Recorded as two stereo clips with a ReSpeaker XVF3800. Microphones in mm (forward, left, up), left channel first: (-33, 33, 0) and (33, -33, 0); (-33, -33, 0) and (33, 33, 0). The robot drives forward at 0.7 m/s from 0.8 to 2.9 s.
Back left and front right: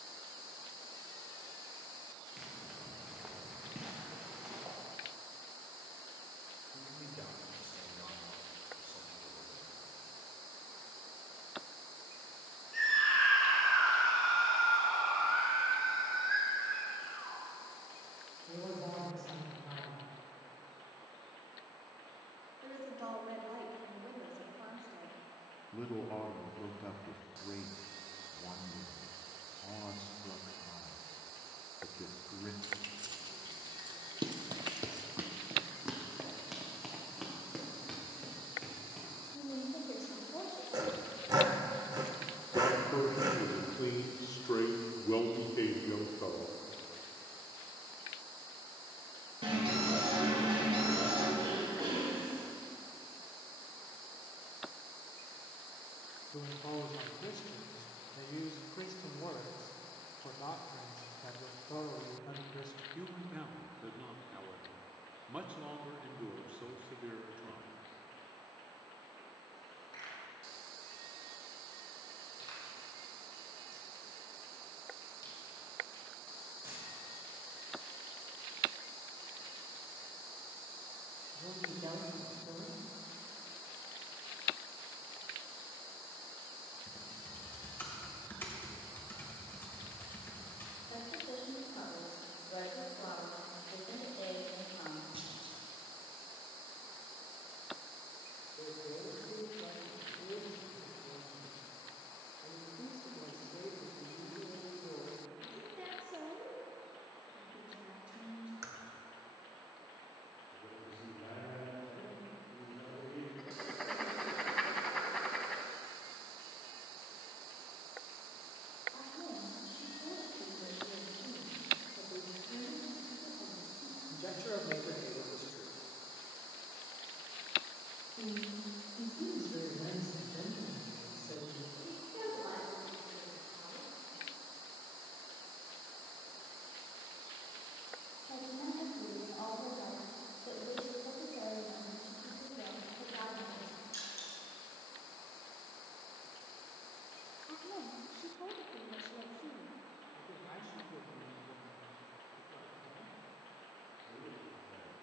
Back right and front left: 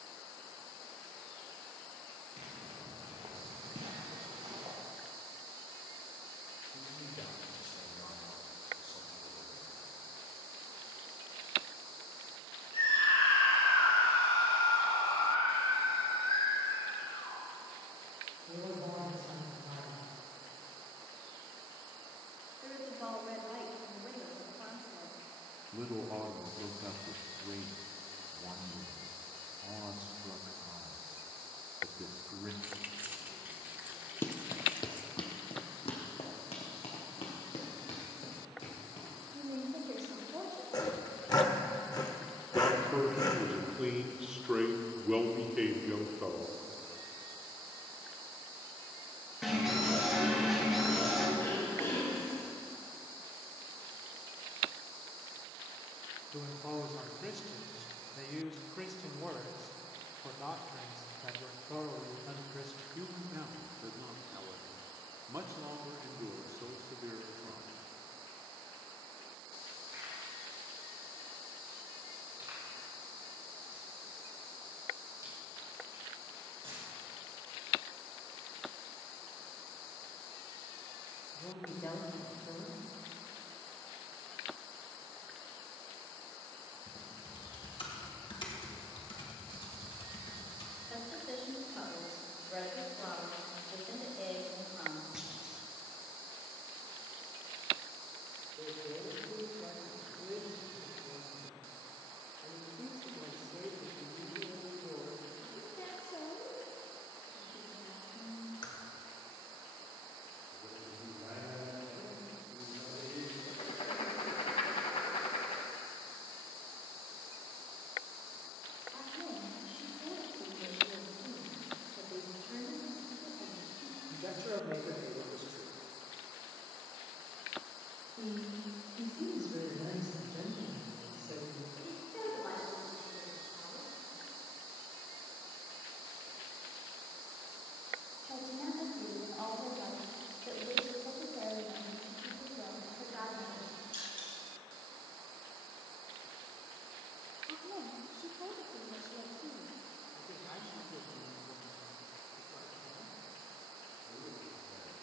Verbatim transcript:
Little Autumn looked up with great, wondering, awe-struck eyes at this great You may think yourself fortunate. John Pershing was a clean, straight, well-behaved young fellow. To impose on Christians, they used Christian words for doctrines that were thoroughly unchristian. Human talent could not, however, much longer endure so severe a trial. Will we go to the food? Set the fish in the cutlets, bread with flour, dip into egg and tongue. They carelessly tried to serve the fish one minute, and the feast was served with the usual retort, "Is that so?" And each back turned. What is he bad at? He's not a At home, she told the people she had seen, but they determined to keep it a secret. Conjecture of Major Hayward was true. He, he seems very nice and gentlemanly, so... It does like to be treated, Polly. Georgina agreed with all her advice, but wished Secretary Leonard to keep the film for godmother. At length, she told the queen what she had seen. I think I shall give the important part. Good luck, madam. A little better.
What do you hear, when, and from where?
2.4 s footsteps: 40° left, 2 m; by 4.8 s 30° left, 3 m
6.7 s a man speaking: 110° right, 1.8 m
12.7 s a scream: 135° right, 4.5 m
18.5 s a man speaking: 50° left, 2.5 m
22.6 s a woman speaking: 30° right, 1.5 m
25.7 s a man speaking: 90° left, 0.7 m
32.6 s keys jangling: 20° right, 0.6 m
34.2 s running footsteps: 70° right, 0.9 m; by 39.1 s 145° right, 3.5 m
39.3 s a woman speaking: 90° left, 2.0 m
40.7 s sawing: 90° right, 0.9 m
42.5 s a man speaking: 125° left, 0.9 m
49.4 s an alarm: 40° right, 3.5 m
51.4 s throat clearing: 80° right, 3.5 m
56.3 s a man speaking: 135° left, 0.8 m
63.0 s a man speaking: 20° left, 0.8 m
69.9 s a pop: 95° left, 3.5 m
76.6 s a dropped coin: 20° left, 4 m
81.3 s a woman speaking: 75° right, 1.7 m
86.9 s typing on a keyboard: 160° right, 1.5 m
90.9 s a woman speaking: 135° left, 3.5 m
95.1 s a clunk: 35° right, 1.2 m
98.6 s a woman speaking: 120° left, 1.5 m
105.4 s a woman speaking: 105° right, 1.4 m
108.6 s a crack: 100° right, 1.2 m
110.5 s a man speaking: 105° left, 2.5 m
113.4 s writing: 140° right, 0.9 m
118.9 s a woman speaking: 120° left, 2.5 m
124.1 s a man speaking: 80° left, 1.4 m
128.2 s a woman speaking: 85° left, 3 m
131.8 s a woman speaking: 65° right, 3.5 m
138.2 s a woman speaking: 125° left, 2.5 m
143.9 s crushing: 75° left, 2.5 m
147.5 s a woman speaking: 90° left, 1.0 m
150.1 s a woman speaking: 165° left, 1.3 m
154.0 s a man speaking: 60° left, 3.5 m